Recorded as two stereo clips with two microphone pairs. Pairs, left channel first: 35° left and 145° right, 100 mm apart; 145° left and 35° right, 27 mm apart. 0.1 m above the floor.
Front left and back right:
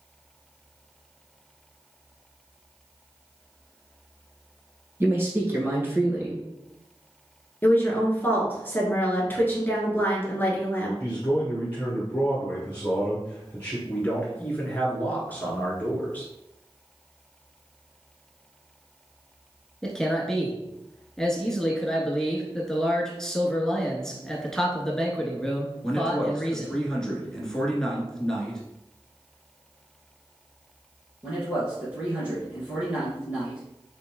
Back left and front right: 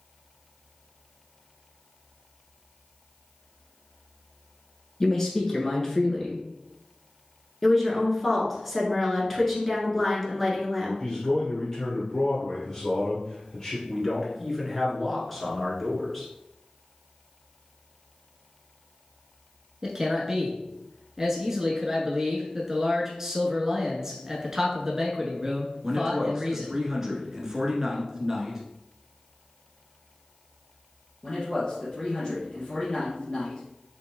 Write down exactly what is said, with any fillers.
You may speak your mind freely. It was your own fault, said Marilla, twitching down the blind and lighting a lamp. He's going to return to Broadway this autumn, and she, we don't even have locks on our doors. It cannot be. As easily could I believe that the large silver lions at the top of the banqueting room when thought and reasoned. When it was the three hundred forty-ninth night. When it was the three hundred forty-ninth night.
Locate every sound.
5.0 s a man speaking: straight behind, 1.1 m
7.6 s a woman speaking: 65° left, 1.3 m
11.0 s a man speaking: 100° left, 1.8 m
13.9 s a man speaking: 65° left, 1.4 m
19.8 s a man speaking: 30° right, 1.1 m
25.8 s a man speaking: 30° right, 1.2 m
31.2 s a man speaking: 160° left, 2.0 m